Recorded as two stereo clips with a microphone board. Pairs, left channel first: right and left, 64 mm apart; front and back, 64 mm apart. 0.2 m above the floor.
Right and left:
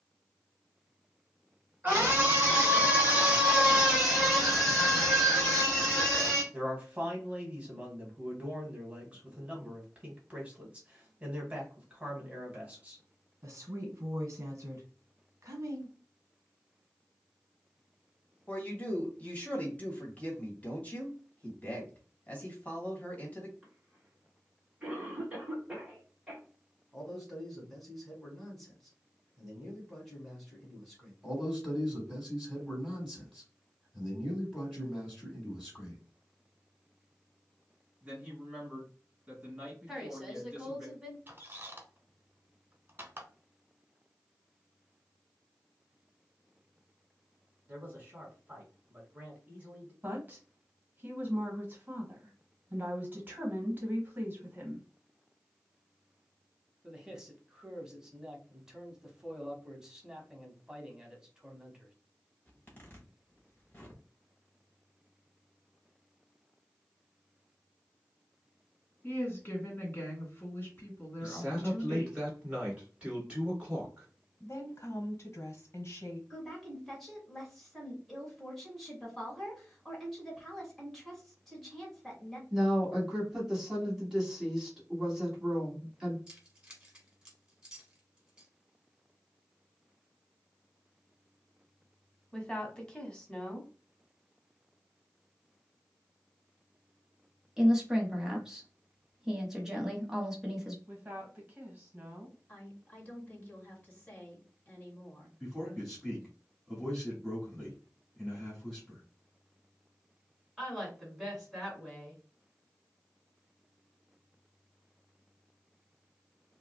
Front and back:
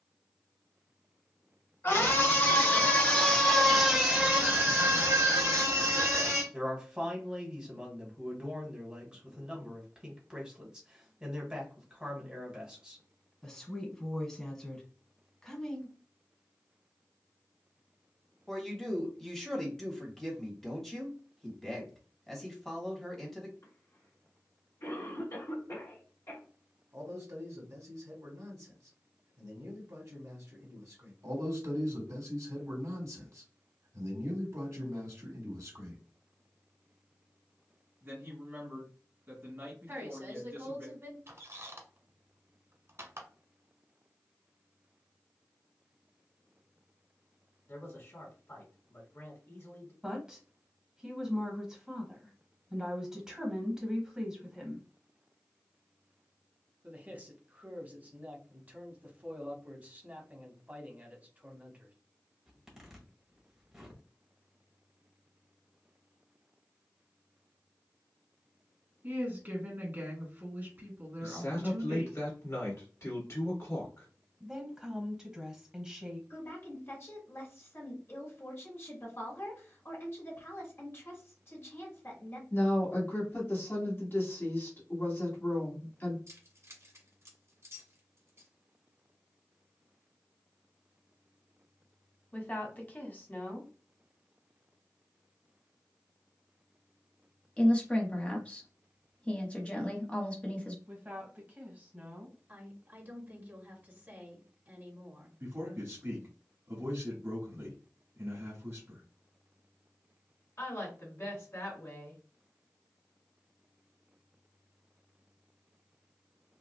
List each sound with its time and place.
1.8 s a scream: 30° left, 2 m; by 6.4 s 165° right, 2.5 m
6.5 s a man speaking: 120° left, 1.4 m
13.4 s a woman speaking: 70° left, 1.4 m
18.5 s a man speaking: 75° right, 1.5 m
23.6 s a cough: 10° left, 2.5 m
26.9 s a man speaking: 175° right, 1.8 m
31.2 s a man speaking: 170° right, 2.5 m
38.0 s a man speaking: 150° left, 1.8 m
39.9 s a woman speaking: 170° left, 1.4 m
41.3 s a squeak: 140° left, 0.9 m
47.7 s a man speaking: 30° left, 2.5 m
50.0 s a woman speaking: 105° left, 1.4 m
56.8 s a man speaking: 155° left, 1.0 m
62.5 s a zipper: 110° right, 1.6 m
69.0 s a woman speaking: 135° right, 2 m
71.2 s a man speaking: 20° left, 2 m
74.4 s a woman speaking: 105° right, 1.3 m
76.3 s a woman speaking: 5° right, 1.8 m
82.5 s a woman speaking: 15° left, 1.7 m
86.3 s keys jangling: 165° left, 1.3 m
92.3 s a woman speaking: 25° right, 1.1 m
97.6 s a woman speaking: 25° left, 1.0 m
100.9 s a woman speaking: 140° left, 1.5 m
102.5 s a woman speaking: 140° right, 1.8 m
105.4 s a man speaking: 170° right, 1.3 m
110.6 s a woman speaking: 5° left, 2 m